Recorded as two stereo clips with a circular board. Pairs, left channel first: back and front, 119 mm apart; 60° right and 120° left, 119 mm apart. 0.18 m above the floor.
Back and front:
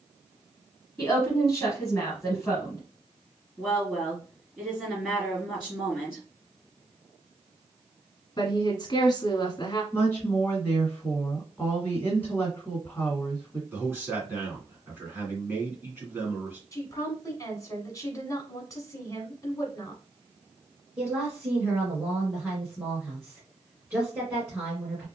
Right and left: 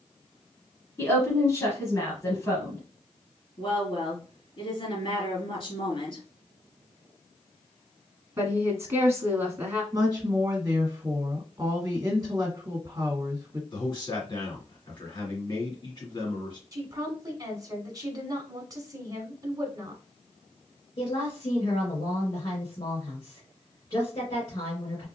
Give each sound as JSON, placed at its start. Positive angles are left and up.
{"t": 1.0, "sound": "a woman speaking", "azimuth_deg": -105, "distance_m": 1.5}
{"t": 3.6, "sound": "a woman speaking", "azimuth_deg": -85, "distance_m": 2.5}
{"t": 8.4, "sound": "a woman speaking", "azimuth_deg": 175, "distance_m": 1.3}
{"t": 9.9, "sound": "a woman speaking", "azimuth_deg": 125, "distance_m": 1.9}
{"t": 13.7, "sound": "a man speaking", "azimuth_deg": -65, "distance_m": 1.8}
{"t": 16.7, "sound": "a woman speaking", "azimuth_deg": 145, "distance_m": 1.3}
{"t": 21.0, "sound": "a woman speaking", "azimuth_deg": -75, "distance_m": 2.0}